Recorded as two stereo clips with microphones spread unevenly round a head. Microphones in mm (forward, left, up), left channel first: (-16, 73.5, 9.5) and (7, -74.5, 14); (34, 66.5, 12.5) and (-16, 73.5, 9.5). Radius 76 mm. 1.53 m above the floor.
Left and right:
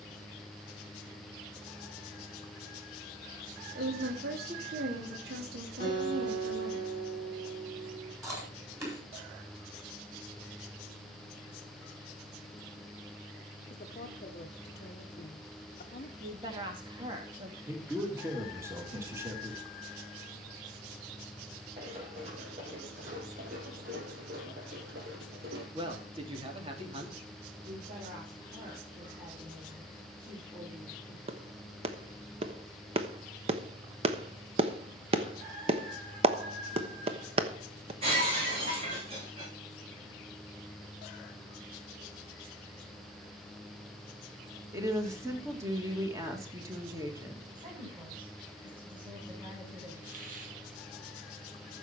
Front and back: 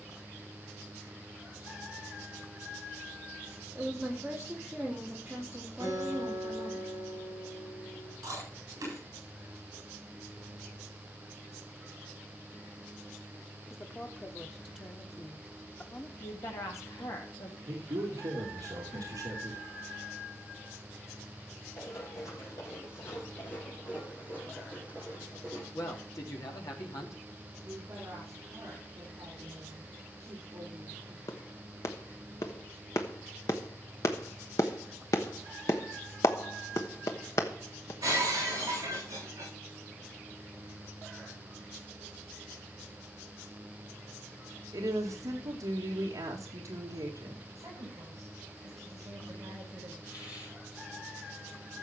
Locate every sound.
3.8 s a woman speaking: 105° right, 3 m
5.8 s a guitar: 140° right, 9.5 m
8.2 s chewing: 155° right, 8 m
13.7 s a woman speaking: 50° left, 1.3 m
16.2 s a woman speaking: 20° right, 2.5 m
17.7 s a man speaking: 155° right, 2.5 m
21.8 s running footsteps: 30° right, 4.5 m; by 25.6 s 80° right, 3.5 m
25.7 s a man speaking: 25° right, 3 m
27.6 s a woman speaking: 135° right, 5 m
31.3 s a clap: 30° right, 1.0 m
38.0 s breaking glass: 130° right, 7 m
44.7 s a woman speaking: 150° right, 2.5 m
47.5 s a woman speaking: 145° right, 9.5 m
50.0 s a hiss: 40° right, 2 m